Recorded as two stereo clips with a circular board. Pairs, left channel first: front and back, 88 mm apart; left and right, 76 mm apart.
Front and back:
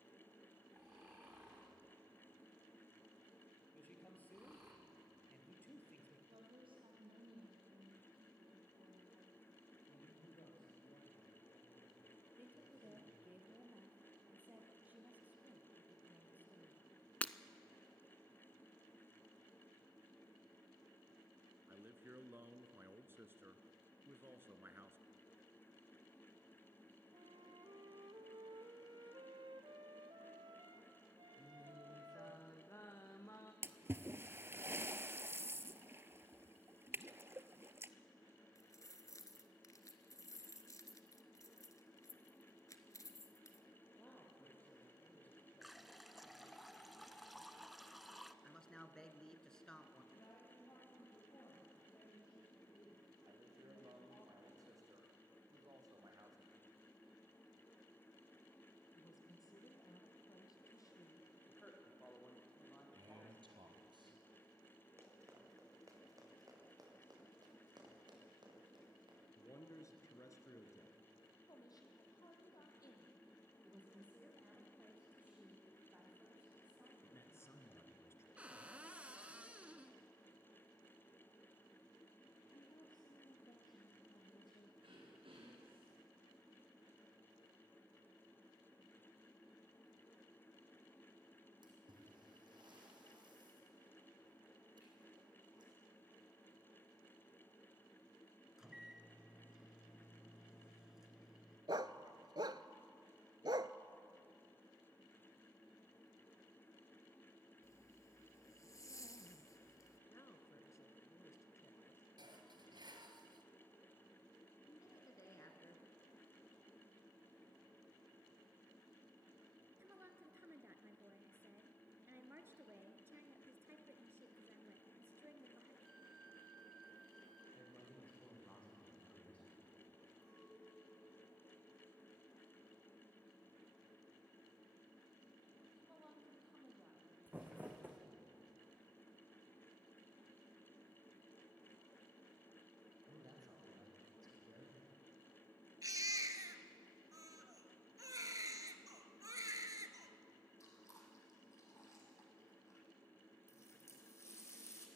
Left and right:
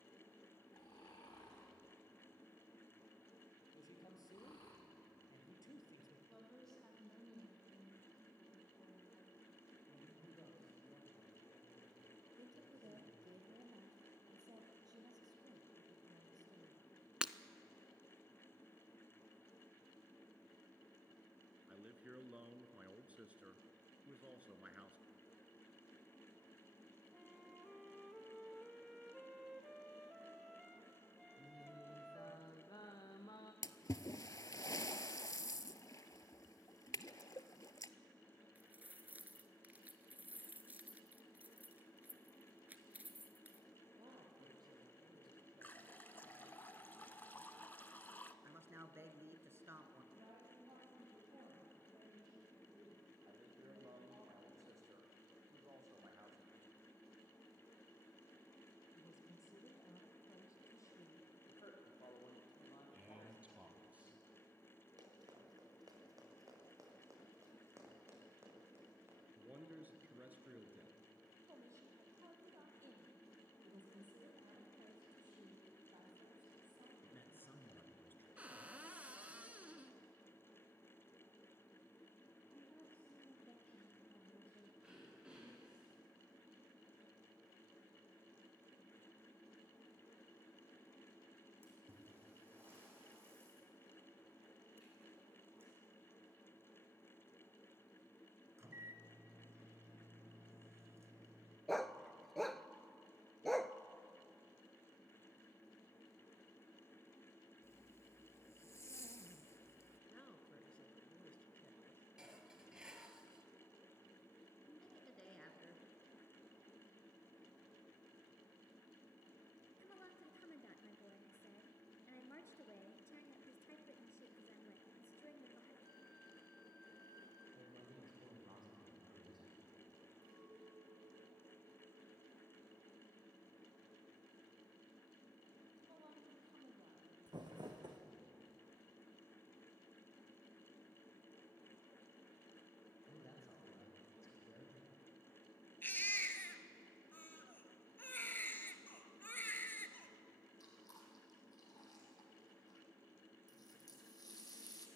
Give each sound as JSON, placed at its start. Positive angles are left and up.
{"t": 0.7, "sound": "snoring", "azimuth_deg": 115, "distance_m": 6.5}
{"t": 3.7, "sound": "a man speaking", "azimuth_deg": 70, "distance_m": 3.0}
{"t": 6.3, "sound": "a woman speaking", "azimuth_deg": 175, "distance_m": 5.5}
{"t": 9.9, "sound": "a man speaking", "azimuth_deg": 15, "distance_m": 3.5}
{"t": 12.4, "sound": "a woman speaking", "azimuth_deg": -110, "distance_m": 2.5}
{"t": 17.2, "sound": "breaking glass", "azimuth_deg": -35, "distance_m": 0.7}
{"t": 21.7, "sound": "a man speaking", "azimuth_deg": -145, "distance_m": 1.2}
{"t": 27.1, "sound": "a flute", "azimuth_deg": 180, "distance_m": 1.4}
{"t": 31.4, "sound": "singing", "azimuth_deg": 60, "distance_m": 2.5}
{"t": 33.6, "sound": "a splash", "azimuth_deg": 120, "distance_m": 0.7}
{"t": 38.5, "sound": "keys jangling", "azimuth_deg": -30, "distance_m": 1.3}
{"t": 44.0, "sound": "a woman speaking", "azimuth_deg": -70, "distance_m": 4.5}
{"t": 45.6, "sound": "a running tap", "azimuth_deg": 95, "distance_m": 0.9}
{"t": 48.4, "sound": "a man speaking", "azimuth_deg": -75, "distance_m": 1.3}
{"t": 50.1, "sound": "a woman speaking", "azimuth_deg": -50, "distance_m": 6.5}
{"t": 53.2, "sound": "a man speaking", "azimuth_deg": -135, "distance_m": 5.0}
{"t": 59.0, "sound": "a woman speaking", "azimuth_deg": 45, "distance_m": 4.0}
{"t": 61.5, "sound": "a man speaking", "azimuth_deg": 80, "distance_m": 5.5}
{"t": 62.9, "sound": "a man speaking", "azimuth_deg": -160, "distance_m": 3.0}
{"t": 65.0, "sound": "running footsteps", "azimuth_deg": -120, "distance_m": 6.0}
{"t": 69.4, "sound": "a man speaking", "azimuth_deg": -30, "distance_m": 2.5}
{"t": 71.5, "sound": "a woman speaking", "azimuth_deg": -40, "distance_m": 4.0}
{"t": 73.6, "sound": "a woman speaking", "azimuth_deg": -105, "distance_m": 7.5}
{"t": 77.0, "sound": "a man speaking", "azimuth_deg": 45, "distance_m": 2.0}
{"t": 78.4, "sound": "a cupboard door", "azimuth_deg": -130, "distance_m": 1.3}
{"t": 82.5, "sound": "a woman speaking", "azimuth_deg": 20, "distance_m": 2.0}
{"t": 84.8, "sound": "throat clearing", "azimuth_deg": -170, "distance_m": 7.0}
{"t": 91.6, "sound": "a splash", "azimuth_deg": -150, "distance_m": 5.5}
{"t": 98.6, "sound": "a microwave", "azimuth_deg": -100, "distance_m": 1.6}
{"t": 101.7, "sound": "a dog barking", "azimuth_deg": 175, "distance_m": 0.6}
{"t": 107.6, "sound": "a zipper", "azimuth_deg": 45, "distance_m": 1.0}
{"t": 110.1, "sound": "a woman speaking", "azimuth_deg": 25, "distance_m": 1.4}
{"t": 112.2, "sound": "dishes clattering", "azimuth_deg": -170, "distance_m": 1.7}
{"t": 114.7, "sound": "a woman speaking", "azimuth_deg": 15, "distance_m": 1.7}
{"t": 119.8, "sound": "a woman speaking", "azimuth_deg": 130, "distance_m": 1.8}
{"t": 125.8, "sound": "a flute", "azimuth_deg": -85, "distance_m": 2.0}
{"t": 127.5, "sound": "a man speaking", "azimuth_deg": -75, "distance_m": 7.0}
{"t": 130.2, "sound": "a clink", "azimuth_deg": -100, "distance_m": 6.0}
{"t": 135.8, "sound": "a woman speaking", "azimuth_deg": -95, "distance_m": 4.0}
{"t": 137.3, "sound": "crumpling", "azimuth_deg": -110, "distance_m": 3.0}
{"t": 143.1, "sound": "a man speaking", "azimuth_deg": 140, "distance_m": 4.5}
{"t": 145.8, "sound": "a baby crying", "azimuth_deg": 145, "distance_m": 1.4}
{"t": 150.6, "sound": "chewing", "azimuth_deg": 55, "distance_m": 4.5}
{"t": 153.5, "sound": "a running tap", "azimuth_deg": 60, "distance_m": 3.0}